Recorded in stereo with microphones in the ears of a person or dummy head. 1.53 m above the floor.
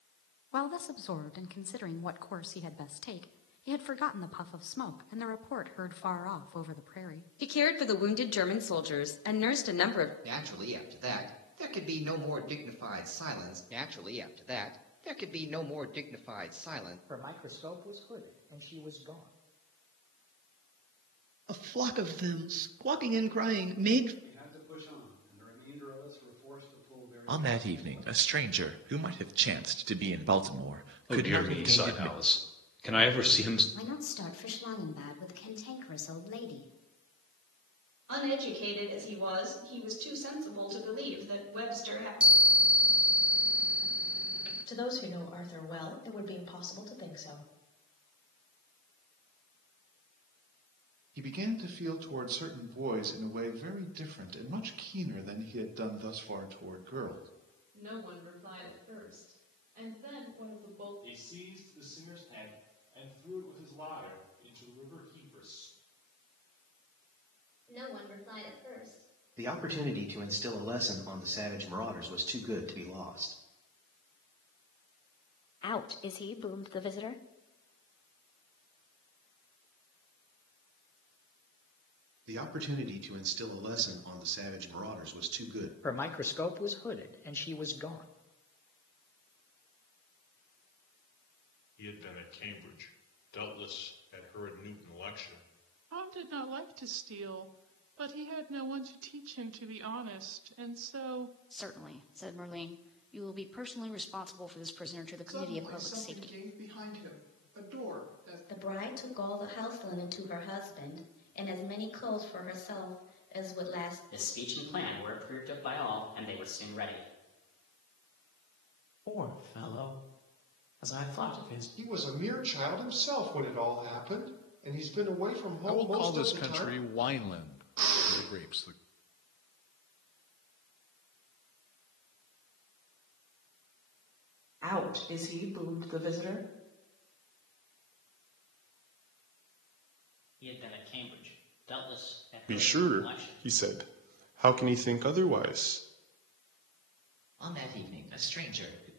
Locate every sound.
0.5 s a woman speaking: 55° left (ahead or behind), 0.6 m
7.4 s a woman speaking: 70° left (ahead or behind), 0.7 m
10.2 s a man speaking: 85° right, 1.3 m
13.7 s a man speaking: 5° right (ahead or behind), 0.8 m
17.1 s a man speaking: 15° right (ahead or behind), 1.1 m
21.5 s a man speaking: 45° right (ahead or behind), 0.6 m
24.2 s a man speaking: 15° right (ahead or behind), 4.5 m
27.3 s a man speaking: 60° right (ahead or behind), 0.5 m
31.1 s a man speaking: centre (ahead or behind), 1.4 m
33.7 s a woman speaking: 70° left (ahead or behind), 1.5 m
38.1 s a woman speaking: 70° right (ahead or behind), 3.5 m
42.2 s a chime: 5° right (ahead or behind), 1.6 m
44.7 s a woman speaking: 20° left (ahead or behind), 3 m
51.2 s a man speaking: 50° right (ahead or behind), 1.2 m
57.7 s a woman speaking: 45° right (ahead or behind), 3 m
61.0 s a man speaking: 15° right (ahead or behind), 3.5 m
67.7 s a woman speaking: 5° right (ahead or behind), 5.5 m
69.4 s a man speaking: 15° right (ahead or behind), 1.7 m
75.6 s a woman speaking: 25° left (ahead or behind), 0.6 m
82.3 s a man speaking: 60° right (ahead or behind), 1.3 m
85.8 s a man speaking: 10° left (ahead or behind), 1.0 m
91.8 s a man speaking: 55° left (ahead or behind), 2 m
95.9 s a woman speaking: 70° right (ahead or behind), 0.6 m
101.5 s a woman speaking: centre (ahead or behind), 0.7 m
105.3 s a woman speaking: 70° right (ahead or behind), 3 m
108.5 s a woman speaking: 50° left (ahead or behind), 2 m
114.1 s a man speaking: 45° left (ahead or behind), 2.5 m
119.1 s a woman speaking: 55° left (ahead or behind), 1.5 m
121.8 s a man speaking: 35° right (ahead or behind), 1.9 m
125.7 s a man speaking: 50° left (ahead or behind), 0.6 m
127.8 s breathing: 75° right (ahead or behind), 1.4 m
134.6 s a woman speaking: 15° right (ahead or behind), 1.8 m
140.4 s a man speaking: 35° left (ahead or behind), 1.9 m
142.5 s a man speaking: 45° right (ahead or behind), 0.6 m
147.4 s a man speaking: 50° right (ahead or behind), 2 m